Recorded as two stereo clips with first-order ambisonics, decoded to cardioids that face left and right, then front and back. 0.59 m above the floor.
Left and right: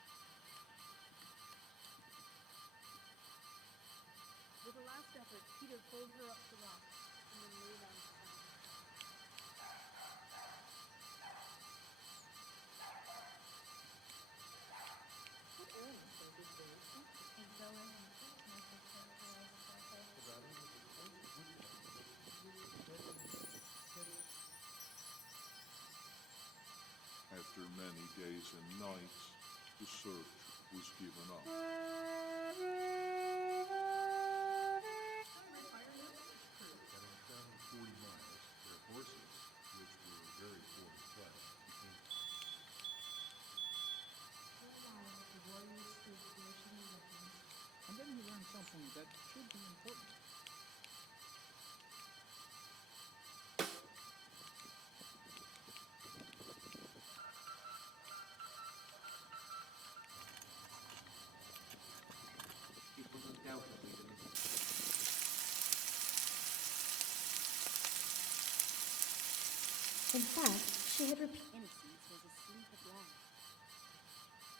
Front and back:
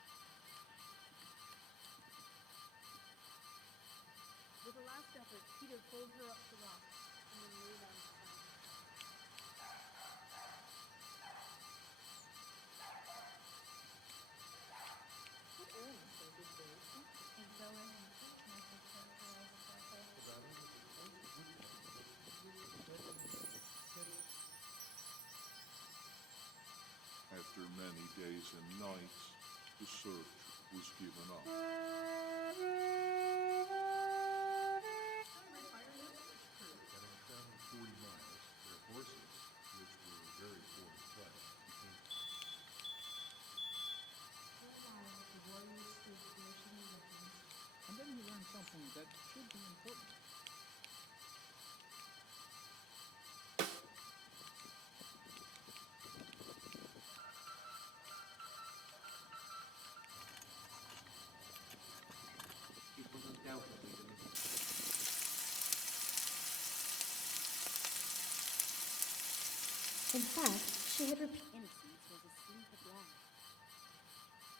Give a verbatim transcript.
With a last effort, Peter pulled her up the rock and then lay down beside her. What errand so this day? Isabella and After many days and nights, the search was given up. Forty miles, their horses, which were very poor in flesh, became for a while the warriors stood flourishing their weapons. And then he learned something that should be important. It was undoubtedly the missing. In fact, she had repeated innocence was asleep at last.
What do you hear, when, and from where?
4.6 s a woman speaking: 45° right, 1.1 m; by 8.6 s 170° right, 1.9 m
9.6 s a dog barking: 90° right, 9.5 m
15.6 s a woman speaking: 95° right, 2.0 m
17.4 s a woman speaking: 135° left, 2.5 m
20.2 s a man speaking: 160° left, 3.5 m
23.1 s a chime: 170° left, 2.5 m
27.3 s a man speaking: 150° left, 1.0 m
31.4 s a flute: 165° right, 0.8 m
35.3 s a woman speaking: 100° right, 6 m
36.9 s a man speaking: 125° right, 3 m
42.1 s an alarm: 105° right, 6 m
44.6 s a woman speaking: 155° right, 5 m
47.9 s a man speaking: 105° right, 0.6 m
53.6 s a snare drum: 155° right, 0.7 m
57.1 s an alarm: 120° right, 4.5 m
60.1 s cutlery clinking: 100° right, 1.6 m
63.0 s a man speaking: 135° right, 5.5 m
64.3 s frying: 90° right, 0.5 m
70.1 s a woman speaking: 65° left, 1.3 m
71.5 s a woman speaking: 55° right, 0.7 m